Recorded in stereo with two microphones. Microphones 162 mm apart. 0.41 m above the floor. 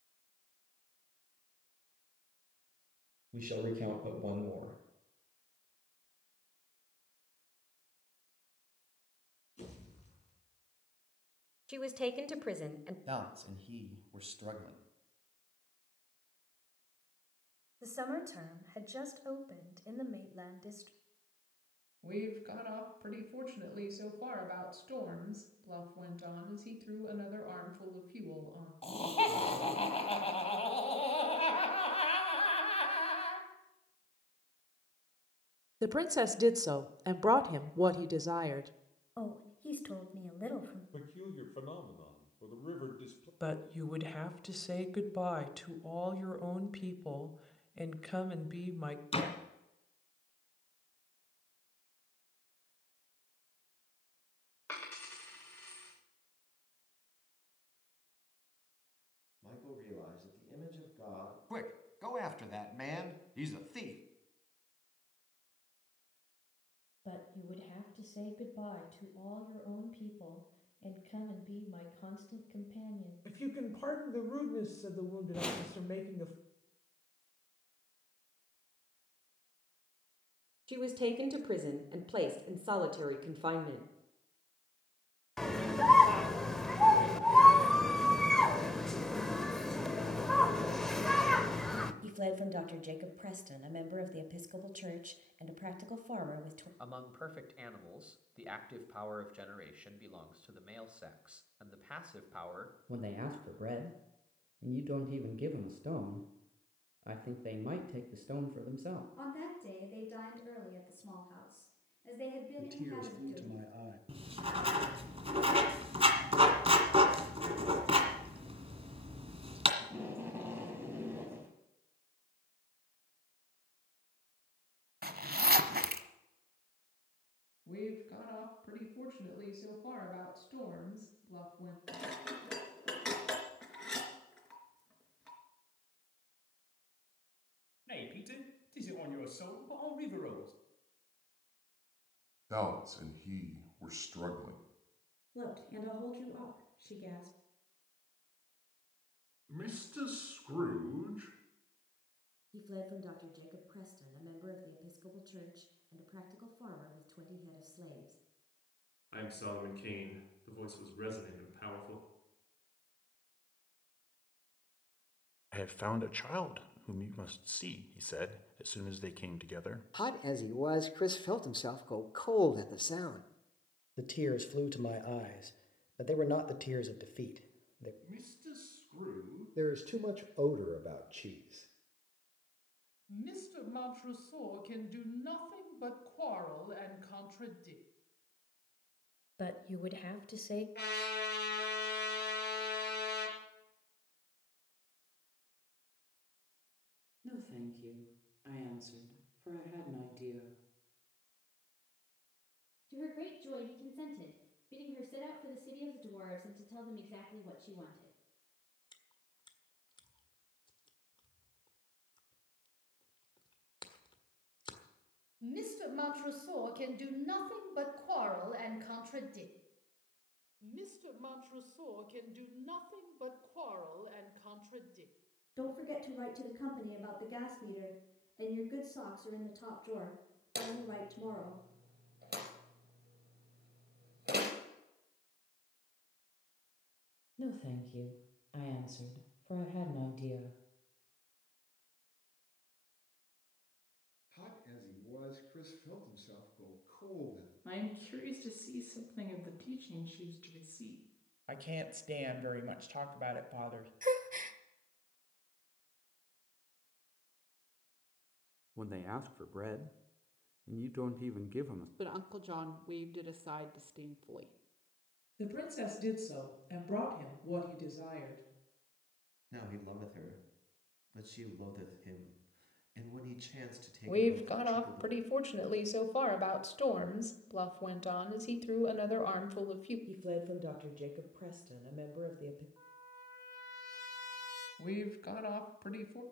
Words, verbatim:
We shall recount but one more. She was taken to prison, and Balance and he were struggling. The summer term had just opened in the Maitland district. We've got off pretty fortunately so far about storms, Bluff went on as he threw another armful of fuel on. The princess did so, and brought him what he desired. Oh, he's told me a little from peculiar phenomenon for the river display. But you would have to say goodbye to all your own people and come and be my... Michael realized that the image of God... Quick, go after that man. He's a thief. But you would have to say goodbye to all your own people and come and be my constant companion. If you can pardon the rudeness, said the wounded officer, making a... She was taken to prison and placed in solitary confinement. Fled from Doctor Jacob Preston, a member of the Episcopal Church and a practical farmer with... Tw- Among perfect animals, the active power of generation belongs to the male sex, and the passive power... When they ask for bread, and you don't even give them a stone, I think they might take the stone for themselves. On that day, they dined early at the small house, as they had been... The tears flew to my eye. We've got off pretty fortunately so far about storms, Bluff went. Nay, Peter, 'tis it on your soul, but on Rivarose. Balance and he were struggling. Look, and I'll hold you up, she gasped. Mister Scrooge? He fled from Doctor Jacob Preston, a member of the Episcopal Church and a practical farmer with twenty head of slaves. I am Solomon Kane. The voice was resonant and powerful. I have found a child whom you must see, he said, as soon as they came together. Hot as he was, Chris felt himself go cold at the sound. The tears flew to my eyes, but they were not the tears of defeat. They... Mister Scrooge? There is too much odor about cheese. Mister Montresor can do nothing but quarrel and contradict. But you would have to say... No, thank you, I answered, for I had an idea. To her great joy, he consented, bidding her set out for the city of the dwarves and to tell them exactly what she wanted. Mister Montresor can do nothing but quarrel and contradict. Mister Montresor can do nothing but quarrel and contradict. Don't forget to write to the company about the gas meter, and your good socks are in the top drawer. I will write tomorrow. No, thank you, I answered, for I had an idea. Hot as he was, Chris felt himself go cold. I am curious to see something of the teaching she used to receive. I can't stand very much talk about it, Father. When they ask for bread, and you don't even give them. But Uncle John waved it aside disdainfully. The princess did so, and brought him what he desired. Now he loveth her, but she loatheth him. And when he chanced to take... We've got off pretty fortunately so far about storms, Bluff went on as he threw another armful of fuel. He fled from Doctor Jacob Preston, a member of the... We've got off pretty fortunately.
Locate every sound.
3.3 s a man speaking: 55° right (ahead or behind), 2.5 m
9.6 s a pop: 40° left (ahead or behind), 6 m
11.7 s a woman speaking: 5° right (ahead or behind), 1.7 m
13.1 s a man speaking: 35° right (ahead or behind), 1.9 m
17.8 s a woman speaking: 15° right (ahead or behind), 2 m
22.0 s a woman speaking: 65° right (ahead or behind), 2.5 m
28.8 s laughter: 35° left (ahead or behind), 3 m
35.8 s a woman speaking: 20° right (ahead or behind), 0.9 m
39.2 s a woman speaking: 10° left (ahead or behind), 2.5 m
40.9 s a man speaking: 40° left (ahead or behind), 1.6 m
43.4 s a woman speaking: centre (ahead or behind), 1.7 m
49.1 s a door slam: 35° left (ahead or behind), 2.5 m
54.7 s a dropped coin: 15° left (ahead or behind), 9 m
59.4 s a man speaking: 5° left (ahead or behind), 8 m
61.5 s a man speaking: centre (ahead or behind), 2.5 m
67.0 s a woman speaking: 40° left (ahead or behind), 2.5 m
73.2 s a woman speaking: 20° left (ahead or behind), 1.8 m
75.3 s a whoosh: 5° left (ahead or behind), 2 m
80.7 s a woman speaking: 30° right (ahead or behind), 1.5 m
85.4 s a scream: 5° left (ahead or behind), 1.6 m
92.0 s a woman speaking: 50° right (ahead or behind), 2.5 m
96.8 s a man speaking: 5° right (ahead or behind), 2 m
102.9 s a man speaking: 55° right (ahead or behind), 1.3 m
109.2 s a woman speaking: 10° left (ahead or behind), 7 m
112.6 s a man speaking: 65° right (ahead or behind), 3 m
114.1 s writing: 35° right (ahead or behind), 2 m
119.8 s tape being pulled: 15° right (ahead or behind), 3.5 m
125.0 s a zipper: 65° right (ahead or behind), 1.2 m
127.7 s a woman speaking: 70° left (ahead or behind), 2.5 m
131.9 s dishes clattering: 5° left (ahead or behind), 4 m
137.9 s a man speaking: 65° left (ahead or behind), 3 m
142.5 s a man speaking: 20° right (ahead or behind), 3 m
145.3 s a woman speaking: 65° left (ahead or behind), 5.5 m
149.5 s a man speaking: 10° right (ahead or behind), 5.5 m
152.5 s a woman speaking: 20° right (ahead or behind), 4.5 m
159.1 s a man speaking: 75° left (ahead or behind), 5.5 m
165.5 s a man speaking: 10° left (ahead or behind), 1.0 m
169.9 s a man speaking: 25° left (ahead or behind), 1.0 m
174.0 s a man speaking: 50° left (ahead or behind), 1.3 m
178.0 s a man speaking: 55° right (ahead or behind), 3.5 m
179.6 s a man speaking: 40° right (ahead or behind), 1.0 m
183.1 s a woman speaking: 65° left (ahead or behind), 1.9 m
189.4 s a woman speaking: 60° left (ahead or behind), 1.5 m
190.8 s a trumpet: 70° left (ahead or behind), 7 m
197.2 s a woman speaking: 15° right (ahead or behind), 6 m
202.9 s a woman speaking: 15° left (ahead or behind), 8 m
208.9 s chewing: 25° left (ahead or behind), 1.5 m
215.4 s a woman speaking: 55° right (ahead or behind), 2.5 m
220.6 s a woman speaking: 45° right (ahead or behind), 1.8 m
225.6 s a woman speaking: 20° left (ahead or behind), 6 m
230.6 s a drawer: 70° right (ahead or behind), 5.5 m
237.4 s a woman speaking: 45° left (ahead or behind), 1.8 m
244.3 s a man speaking: 60° left (ahead or behind), 5.5 m
247.7 s a woman speaking: 10° left (ahead or behind), 6 m
251.5 s a woman speaking: 55° right (ahead or behind), 1.6 m
254.0 s a gasp: 50° right (ahead or behind), 1.1 m
258.8 s a man speaking: 15° right (ahead or behind), 0.9 m
262.0 s a woman speaking: 30° right (ahead or behind), 0.8 m
265.4 s a woman speaking: 60° left (ahead or behind), 7.5 m
269.5 s a man speaking: 70° right (ahead or behind), 3 m
274.1 s a woman speaking: 40° left (ahead or behind), 1.8 m
280.1 s a woman speaking: 50° right (ahead or behind), 1.4 m
282.8 s a trumpet: 20° right (ahead or behind), 4 m
284.8 s a woman speaking: 60° left (ahead or behind), 2 m